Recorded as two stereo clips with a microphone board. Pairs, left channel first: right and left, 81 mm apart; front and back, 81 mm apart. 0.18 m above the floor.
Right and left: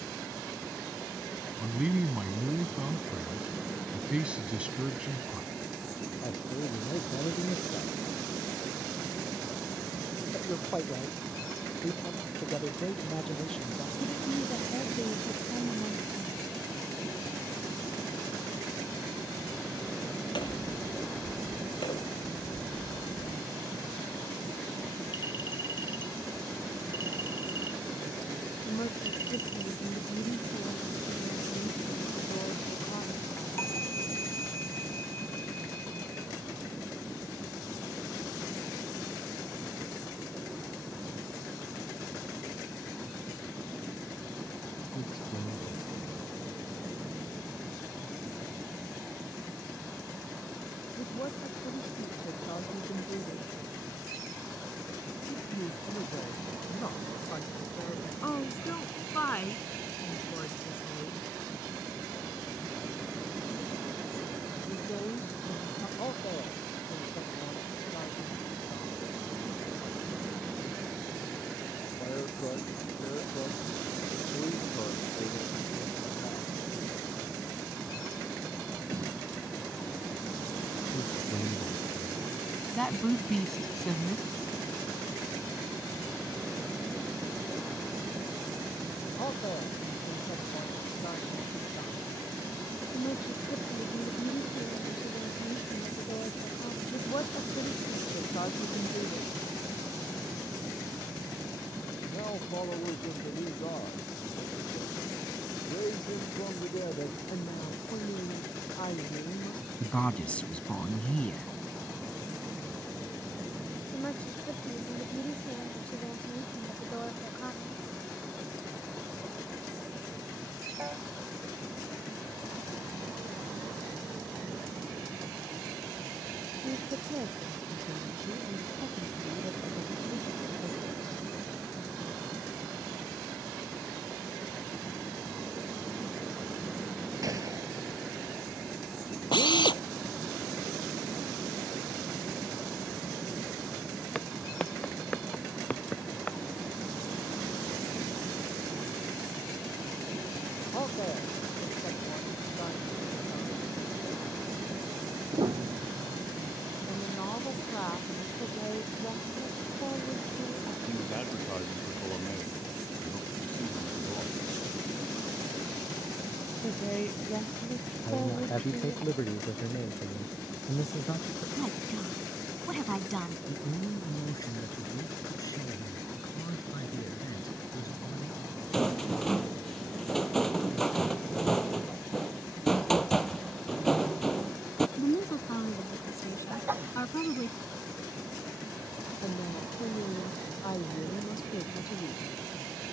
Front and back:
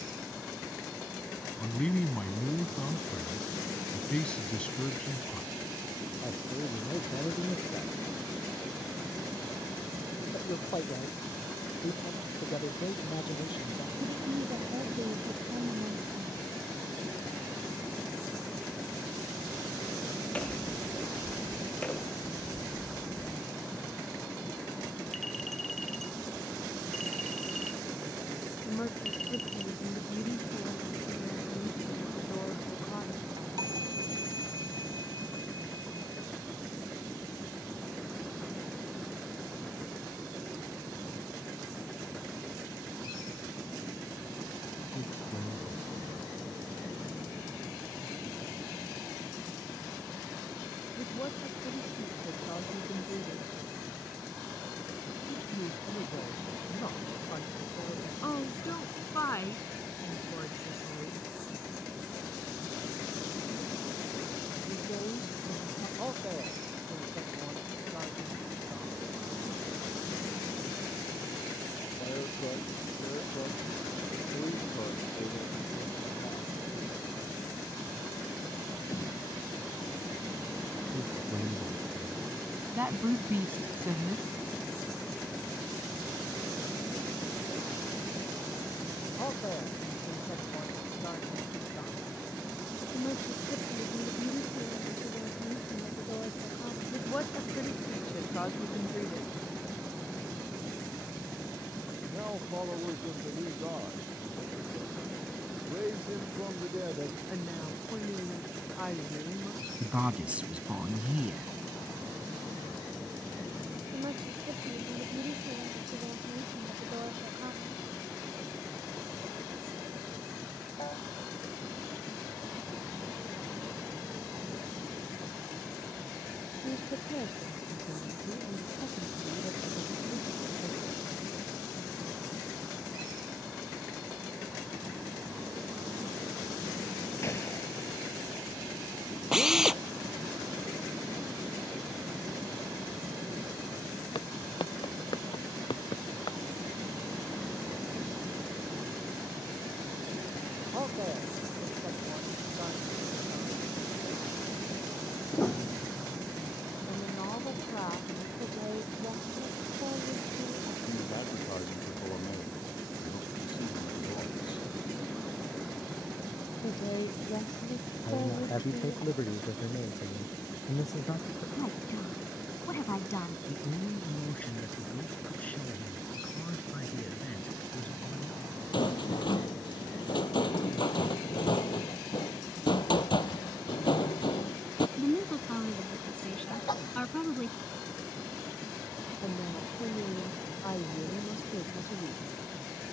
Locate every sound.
1.6 s a man speaking: 45° left
6.2 s a man speaking: 70° right
10.3 s a man speaking: 10° right
14.0 s a woman speaking: 165° right
20.4 s hammering: 75° right
25.1 s a clink: 85° right
28.6 s a woman speaking: 65° right
33.3 s a chime: 150° right
44.9 s a man speaking: 60° right
51.0 s a woman speaking: 50° right
55.3 s a man speaking: 35° right
58.2 s a woman speaking: 35° right
64.7 s a woman speaking: 25° right
66.0 s a man speaking: 105° right
72.0 s a man speaking: 35° right
78.9 s a snare drum: 45° left
80.9 s a man speaking: 135° right
82.7 s a woman speaking: 170° right
89.2 s a man speaking: 60° right
92.9 s a woman speaking: 65° right
96.9 s a woman speaking: 75° right
102.1 s a man speaking: 110° right
107.3 s a woman speaking: 90° right
109.8 s a man speaking: 135° right
113.9 s a woman speaking: 165° right
120.8 s a piano: 25° left
126.6 s a woman speaking: 45° left
137.2 s a gunshot: 55° left
139.3 s a drill: 95° right
144.2 s footsteps: 10° right; by 146.4 s 20° right
150.7 s a man speaking: 135° right
155.3 s a piano: 70° left
156.9 s a woman speaking: 30° right
158.4 s a woman speaking: 160° right
160.9 s a man speaking: 20° right
166.6 s a woman speaking: 15° right
168.1 s a man speaking: 40° right
171.6 s a woman speaking: straight ahead
173.5 s a man speaking: 70° right
178.7 s a rattle: 5° right
185.0 s a woman speaking: 70° right
186.5 s a sneeze: 25° left
189.2 s a woman speaking: 55° right